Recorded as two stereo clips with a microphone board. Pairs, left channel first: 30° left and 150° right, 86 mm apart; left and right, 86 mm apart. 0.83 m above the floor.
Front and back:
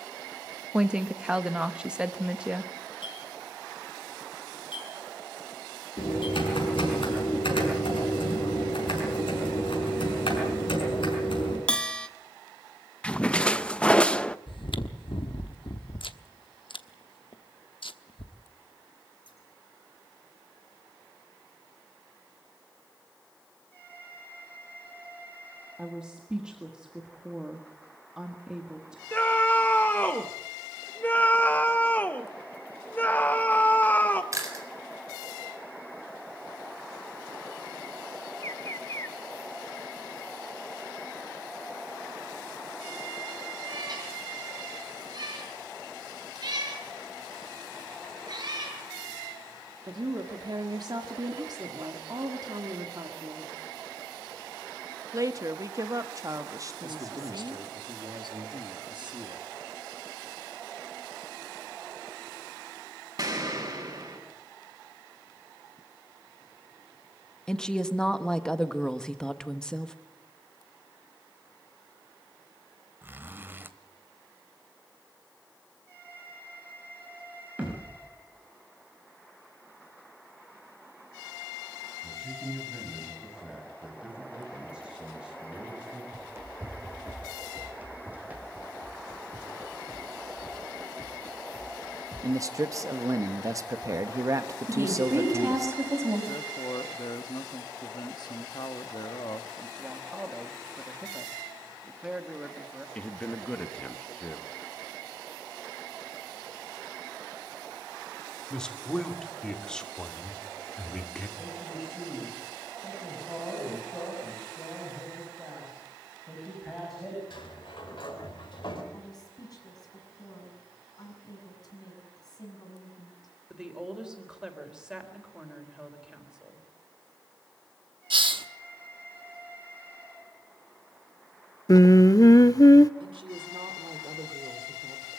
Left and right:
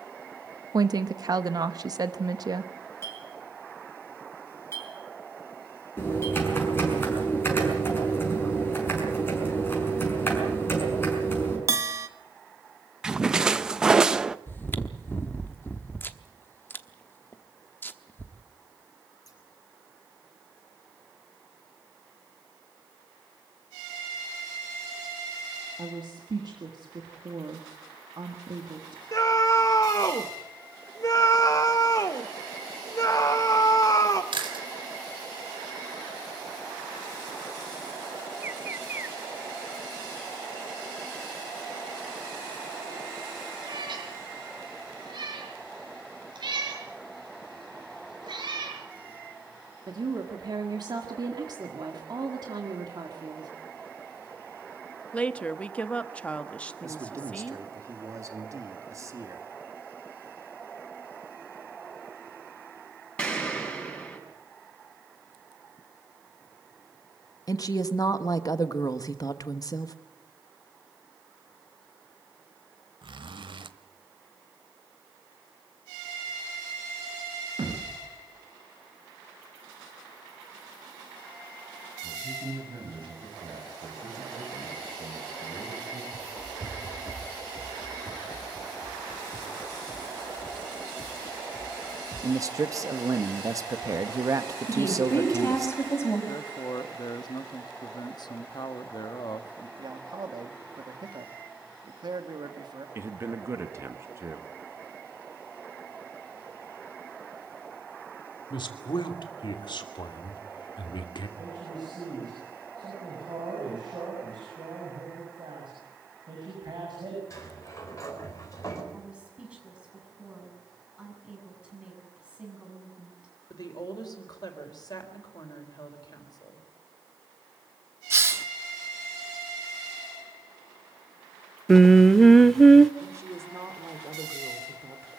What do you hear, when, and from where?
0.7 s a woman speaking: 75° right, 0.9 m
3.0 s a clink: 30° left, 7 m
6.0 s typing on a keyboard: 25° left, 6 m
11.7 s a bell: 45° right, 1.1 m
13.0 s a splash: 20° right, 0.7 m
14.5 s chewing: 25° left, 1.0 m
19.2 s scissors: 45° left, 7 m
25.8 s a woman speaking: 70° right, 1.9 m
29.1 s a scream: 85° left, 0.9 m
34.3 s chewing: 100° right, 4.5 m
38.4 s a bird: 25° right, 1.2 m
43.6 s a cat meowing: 115° right, 6.5 m
49.9 s a woman speaking: 120° right, 2 m
55.1 s a woman speaking: 165° left, 1.1 m
56.8 s a man speaking: 135° right, 2.0 m
63.2 s an explosion: 170° left, 5.5 m
67.5 s a woman speaking: 105° left, 1.2 m
73.0 s a zipper: 85° right, 1.2 m
77.6 s a thud: 80° right, 7.5 m
82.0 s a man speaking: 70° right, 6.5 m
86.1 s running footsteps: 150° left, 3 m; by 92.3 s 75° left, 1.5 m
92.2 s a man speaking: 120° right, 1.0 m
94.7 s a woman speaking: 150° left, 4.5 m
96.3 s a man speaking: 60° left, 1.1 m
99.8 s a man speaking: 70° right, 1.7 m
103.0 s a man speaking: 40° right, 1.4 m
108.5 s a man speaking: 110° left, 2.5 m
111.4 s a man speaking: 60° right, 7 m
117.3 s a sliding door: 40° left, 4.5 m
118.9 s a woman speaking: 10° right, 7 m
123.5 s a woman speaking: 130° left, 3.5 m
128.1 s a hiss: 150° right, 1.1 m
131.7 s singing: 5° left, 0.6 m
133.0 s a woman speaking: 145° right, 2 m